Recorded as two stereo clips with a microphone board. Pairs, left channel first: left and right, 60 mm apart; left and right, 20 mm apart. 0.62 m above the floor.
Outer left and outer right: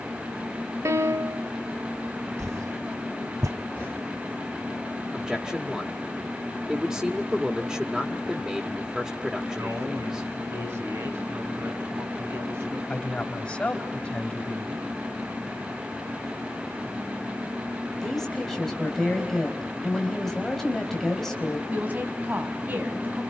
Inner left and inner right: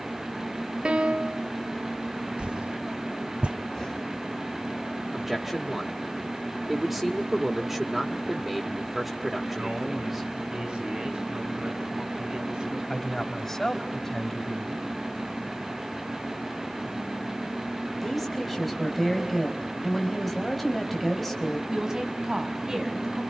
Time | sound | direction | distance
0.8 | a piano | 55° right (ahead or behind) | 0.8 m
2.4 | a whoosh | 65° right (ahead or behind) | 0.8 m
3.8 | knocking | 30° left (ahead or behind) | 7 m
5.1 | a man speaking | centre (ahead or behind) | 1.8 m
9.6 | a man speaking | 40° right (ahead or behind) | 5.5 m
12.9 | a man speaking | 25° left (ahead or behind) | 3 m
18.0 | a woman speaking | 5° left (ahead or behind) | 4 m
21.7 | a woman speaking | 25° right (ahead or behind) | 3.5 m